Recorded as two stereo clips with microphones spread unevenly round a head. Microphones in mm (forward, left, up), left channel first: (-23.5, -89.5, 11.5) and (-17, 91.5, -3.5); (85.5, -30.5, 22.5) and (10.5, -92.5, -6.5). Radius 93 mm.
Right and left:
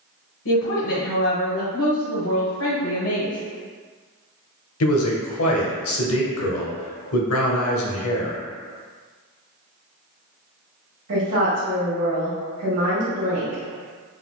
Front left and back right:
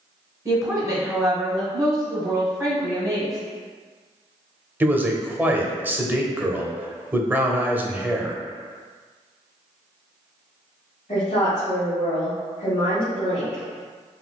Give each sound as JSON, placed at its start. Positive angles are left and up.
{"t": 0.5, "sound": "a woman speaking", "azimuth_deg": -75, "distance_m": 1.0}
{"t": 4.8, "sound": "a man speaking", "azimuth_deg": -70, "distance_m": 0.7}
{"t": 11.1, "sound": "a woman speaking", "azimuth_deg": 85, "distance_m": 1.3}